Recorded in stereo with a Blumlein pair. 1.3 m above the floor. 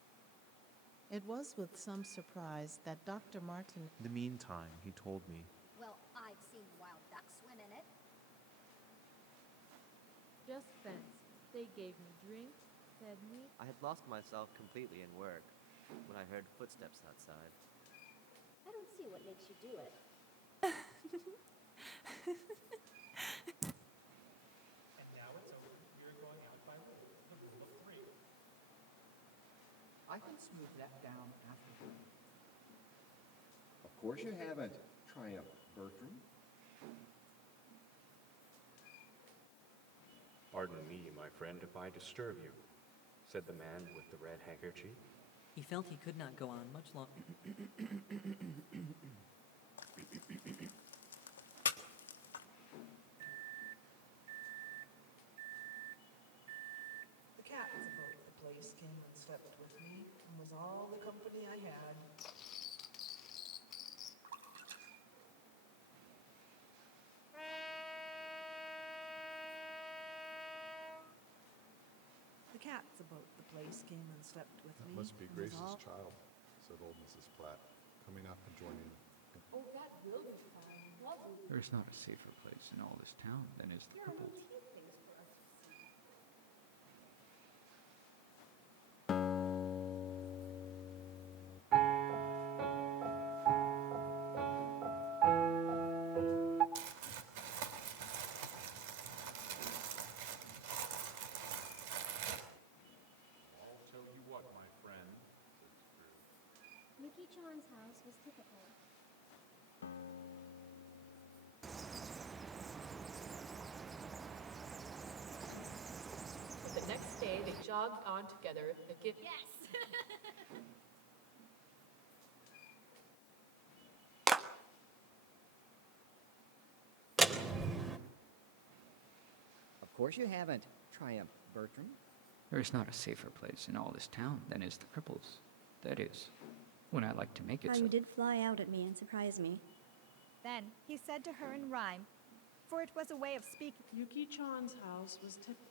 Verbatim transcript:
It was with some surprise that Doctor Martin... In the meantime, he told me... Well, I've seen wild ducks swim in it. Just fenced. They gave me drinks, fed me... I had lost myself completely in work when I heard footsteps outside. I don't see what makes you do it. And now it's over. You're going out by the rule of three. I can smooth that down after. Of course you haven't, triumphed Bertram. Pardon me, my friend, if I disturb you, said the man with the red handkerchief. He felt he could not go on much longer. The captain's boat at the place came and slept with me, and was all the company I had. The cat's about the place came and slept with that me. That must be Grace's all... child, said old Missus Platt, coming up and joining. Oh, that will be fine. Lovely. There's not a safer place in all this town than is the Cripples. John's house was typical. The next day, they jogged on together. The gift. Yes. Of course you haven't, triumphed Bertram. There is not a safer place in all this town than is the Cripples. That is, when I like to make it How so. You did fly out at me and surprise me. Then he said to her in rhyme, for it was a way of speaking. Yuki-chan's house was typical.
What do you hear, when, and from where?
1.1 s a woman speaking: 5° right, 1.1 m
4.0 s a man speaking: 15° right, 1.0 m
5.8 s a woman speaking: straight ahead, 3 m
10.5 s a woman speaking: 15° right, 1.0 m
13.6 s a man speaking: 50° right, 1.0 m
18.6 s a woman speaking: 10° left, 3.5 m
20.6 s a giggle: 5° right, 0.5 m
23.6 s dripping: 5° right, 0.8 m
25.0 s a man speaking: 70° right, 6.5 m
30.1 s a woman speaking: 65° right, 4.5 m
33.8 s a man speaking: 20° left, 2.5 m
40.5 s a man speaking: 20° right, 3.5 m
45.6 s a man speaking: 35° left, 1.7 m
47.2 s a cough: 15° right, 1.3 m
49.8 s frying: 65° left, 1.5 m
53.2 s a microwave: 55° right, 0.9 m
57.4 s a woman speaking: 65° right, 5.5 m
62.2 s cutlery clinking: 30° left, 1.2 m
64.2 s a splash: 65° right, 6 m
67.3 s a trumpet: 5° left, 4 m
72.5 s a woman speaking: 45° right, 1.5 m
74.8 s a man speaking: 40° right, 3.5 m
79.5 s a woman speaking: 70° right, 5.5 m
81.5 s a man speaking: 70° right, 0.7 m
83.9 s a woman speaking: 70° right, 5 m
89.1 s a guitar: 25° left, 0.6 m
91.7 s a piano: 30° right, 3 m
96.8 s crumpling: 50° right, 5 m
103.4 s a man speaking: 65° right, 5 m
107.0 s a woman speaking: 10° left, 2.5 m
109.8 s a guitar: 65° left, 1.0 m
111.6 s a bird: 15° right, 0.6 m
116.6 s a woman speaking: 45° right, 4.5 m
119.2 s laughter: 60° right, 1.0 m
124.3 s a clap: 15° right, 1.7 m
127.2 s a door slam: 10° right, 3.5 m
129.8 s a man speaking: 60° right, 0.6 m
132.5 s a man speaking: 45° right, 1.4 m
137.7 s a woman speaking: 65° right, 0.9 m
140.4 s a woman speaking: 35° right, 0.6 m
143.9 s a woman speaking: 60° left, 1.9 m